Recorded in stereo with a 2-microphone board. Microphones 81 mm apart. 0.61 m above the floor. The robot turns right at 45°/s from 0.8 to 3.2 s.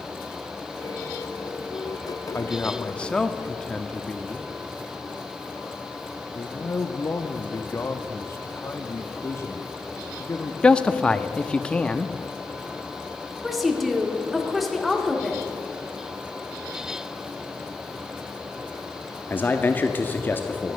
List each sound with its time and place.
2.3 s a man speaking: 130° left, 0.7 m; by 4.5 s 170° left, 0.7 m
6.3 s a man speaking: 30° left (ahead or behind), 0.6 m
10.6 s a man speaking: 10° left (ahead or behind), 0.6 m
13.4 s a woman speaking: centre (ahead or behind), 1.8 m
19.3 s a man speaking: 20° left (ahead or behind), 0.7 m